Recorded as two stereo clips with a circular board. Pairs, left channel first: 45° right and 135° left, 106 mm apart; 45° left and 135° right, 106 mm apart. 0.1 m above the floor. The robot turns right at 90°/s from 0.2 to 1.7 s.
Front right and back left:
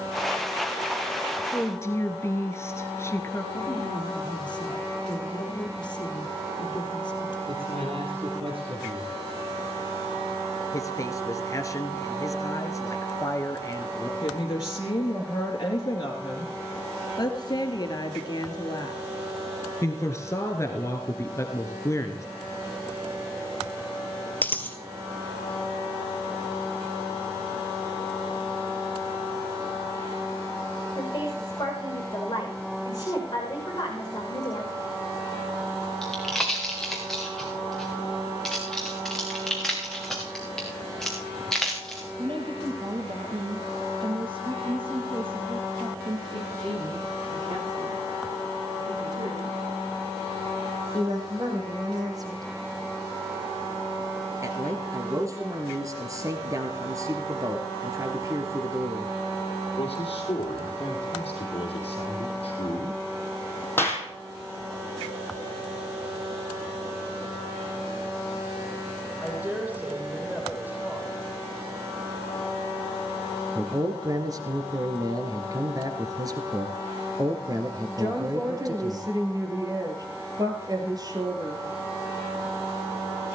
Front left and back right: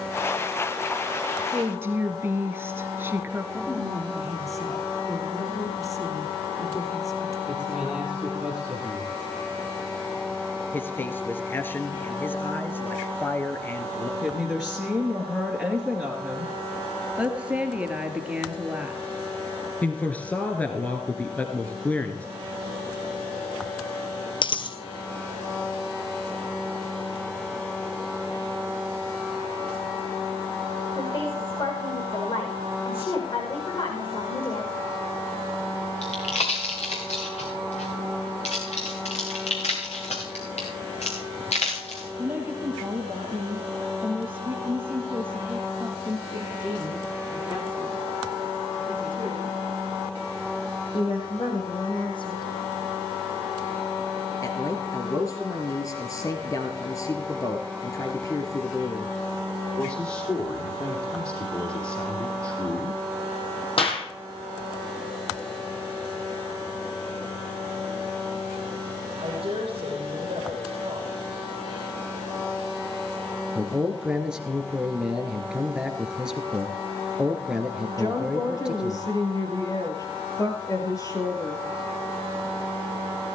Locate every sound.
1.5 s a woman speaking: 100° right, 1.2 m; by 3.4 s 85° right, 1.2 m
3.5 s a man speaking: 10° right, 3 m
7.5 s a man speaking: 145° left, 2.5 m
10.7 s a man speaking: 10° right, 1.3 m
14.2 s a woman speaking: 40° right, 1.9 m
17.2 s a woman speaking: 60° right, 1.8 m
19.8 s a man speaking: 15° right, 1.2 m
24.4 s a dropped coin: 25° left, 1.1 m
31.0 s a woman speaking: 10° left, 6 m
36.0 s a pop: 40° left, 4 m
42.2 s a woman speaking: 160° left, 3.5 m
46.3 s a woman speaking: 85° left, 5.5 m
50.9 s a woman speaking: 80° left, 4 m
54.4 s a man speaking: 90° left, 1.8 m
59.8 s a man speaking: 10° right, 2.5 m
63.8 s a clap: 25° left, 3 m
69.2 s a woman speaking: 150° right, 3.5 m
73.5 s a man speaking: 150° left, 1.4 m
78.0 s a woman speaking: 90° left, 2.5 m